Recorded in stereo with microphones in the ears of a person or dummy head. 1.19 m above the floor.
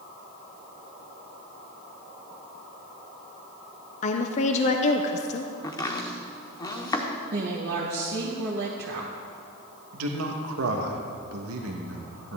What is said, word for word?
I am afraid you are ill, Crystal. In a large sea or lake trout? Did not cry, believing him her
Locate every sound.
4.0 s a woman speaking: 40° left (ahead or behind), 0.7 m
5.6 s chopping: 20° left (ahead or behind), 1.2 m
7.3 s a woman speaking: 50° right (ahead or behind), 1.3 m
9.9 s a man speaking: 75° right (ahead or behind), 1.4 m